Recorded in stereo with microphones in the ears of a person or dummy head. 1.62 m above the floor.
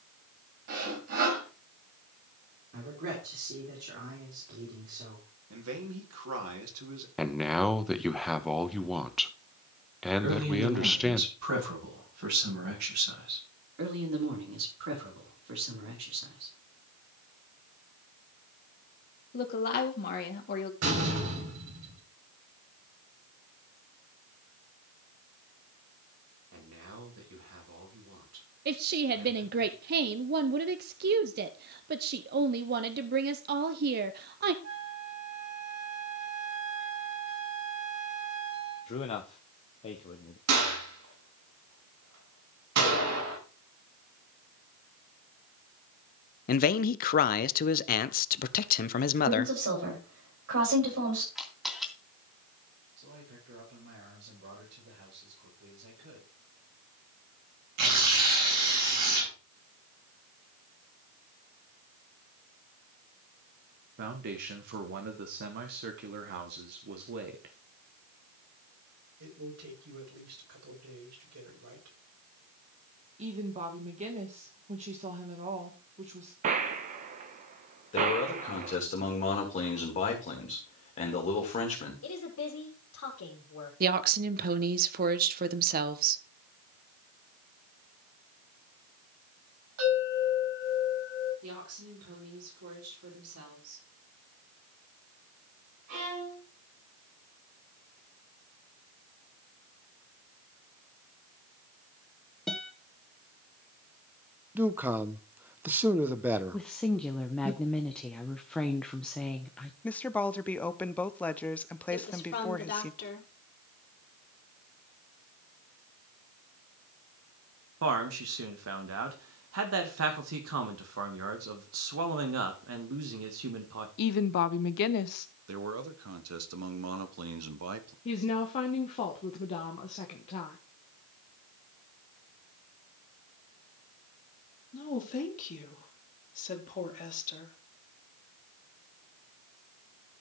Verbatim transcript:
I regret to see that your eye is bleeding so. In vain he cries to his... And now that you have all you want, and Early that we understand... is preferable for summer exercise. Early in the morning is preferable for summer exercise. Look alive, Maria, or you'll... If she had been in great pain, one would have excused it, but she only wanted to bring us all here. I... True enough. Thank you, Edmund. In vain he cries to his aunts to protect him from his mother. Moons of silver, crossing to form... So I picked her up in my arms and brought her to the house as quickly as I could. Foundation for one of the semicircular houses was laid. It will take you at least a couple of days to get it right. Even Bobby McGinnis, when she saw him at all, which was... There were other contests among monoplanes and biplanes, and the little Frenchman. It is a busy, talking work. The oxen and ponies foraged for themselves. The oxen and ponies foraged for themselves. Do come. The sooner the better. With singular magnanimity, I refrained from saying, I... Mister Balderby opened both ledgers and placed them before his seat. Farm, she soon found out, had that faculty common to farmyards of swallowing up and losing its human pot. Even Bobby McGinnis. There were other contests among monoplanes and biplanes. He is now finding fault with Madame a second time. No, thank you, said poor Esther.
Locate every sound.
0.7 s sawing: 50° right (ahead or behind), 2.0 m
2.7 s a man speaking: 50° right (ahead or behind), 3.5 m
5.5 s a man speaking: 80° right, 3 m
7.2 s a man speaking: centre (ahead or behind), 1.1 m
10.2 s a man speaking: 80° right, 8.5 m
13.8 s a man speaking: 65° right (ahead or behind), 4 m
19.3 s a woman speaking: 50° left (ahead or behind), 2.5 m
20.8 s a door slam: 70° right (ahead or behind), 6.5 m
26.5 s a man speaking: 85° right, 5.5 m
28.6 s a woman speaking: 55° right (ahead or behind), 0.7 m
34.6 s a flute: 75° right (ahead or behind), 6 m
38.9 s a man speaking: 40° left (ahead or behind), 0.9 m
40.5 s a gunshot: 80° right, 7 m
46.5 s a man speaking: 50° left (ahead or behind), 0.8 m
49.2 s a woman speaking: 70° right (ahead or behind), 7 m
51.4 s a camera shutter: centre (ahead or behind), 2.5 m
53.0 s a man speaking: 85° right, 7 m
57.8 s tearing paper: 50° right (ahead or behind), 3.5 m
64.0 s a man speaking: 45° right (ahead or behind), 0.9 m
69.2 s a man speaking: 90° right, 7 m
73.2 s a woman speaking: 30° right (ahead or behind), 2.5 m
76.4 s a gunshot: 40° right (ahead or behind), 1.1 m
77.9 s a man speaking: 40° left (ahead or behind), 3 m
82.0 s a woman speaking: 80° left, 3 m
83.8 s a woman speaking: 50° right (ahead or behind), 1.1 m
89.8 s a bell: 70° right (ahead or behind), 7 m
91.4 s a woman speaking: 90° right, 4.5 m
95.9 s a violin: 70° right (ahead or behind), 7 m
102.5 s a guitar: 5° left (ahead or behind), 1.4 m
104.5 s a man speaking: 10° right (ahead or behind), 0.9 m
106.5 s a woman speaking: 5° left (ahead or behind), 0.8 m
109.8 s a woman speaking: 10° left (ahead or behind), 0.8 m
111.9 s a woman speaking: 60° left (ahead or behind), 3.5 m
117.8 s a man speaking: 75° right (ahead or behind), 1.5 m
124.0 s a woman speaking: 60° left (ahead or behind), 0.7 m
125.5 s a man speaking: 85° right, 1.1 m
128.1 s a woman speaking: 35° left (ahead or behind), 1.1 m
134.7 s a woman speaking: 45° left (ahead or behind), 2.5 m